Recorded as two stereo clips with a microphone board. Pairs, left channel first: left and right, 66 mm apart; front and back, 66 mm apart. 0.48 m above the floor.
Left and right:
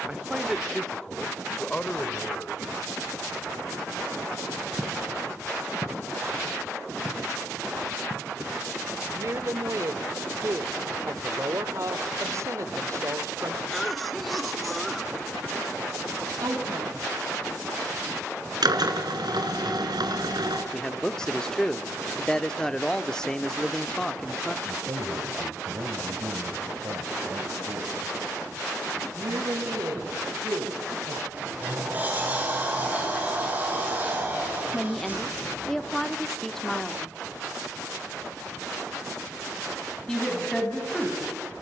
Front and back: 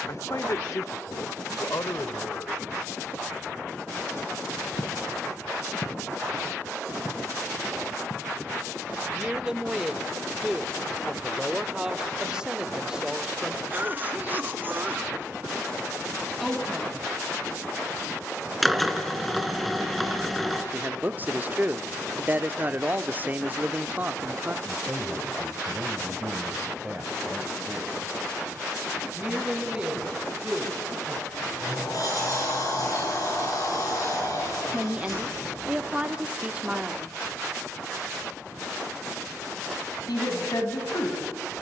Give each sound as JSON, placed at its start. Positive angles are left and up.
{"t": 0.1, "sound": "a man speaking", "azimuth_deg": -15, "distance_m": 1.1}
{"t": 4.8, "sound": "footsteps", "azimuth_deg": -20, "distance_m": 2.0}
{"t": 9.1, "sound": "a man speaking", "azimuth_deg": -105, "distance_m": 1.3}
{"t": 13.7, "sound": "a cough", "azimuth_deg": 175, "distance_m": 0.9}
{"t": 16.4, "sound": "a woman speaking", "azimuth_deg": -90, "distance_m": 3.5}
{"t": 18.6, "sound": "a drill", "azimuth_deg": -90, "distance_m": 3.0}
{"t": 20.7, "sound": "a man speaking", "azimuth_deg": 160, "distance_m": 0.8}
{"t": 24.6, "sound": "a man speaking", "azimuth_deg": -110, "distance_m": 3.0}
{"t": 29.1, "sound": "a man speaking", "azimuth_deg": -105, "distance_m": 7.5}
{"t": 31.3, "sound": "a sliding door", "azimuth_deg": -25, "distance_m": 8.5}
{"t": 34.7, "sound": "a woman speaking", "azimuth_deg": 160, "distance_m": 0.9}
{"t": 40.1, "sound": "a woman speaking", "azimuth_deg": 10, "distance_m": 5.0}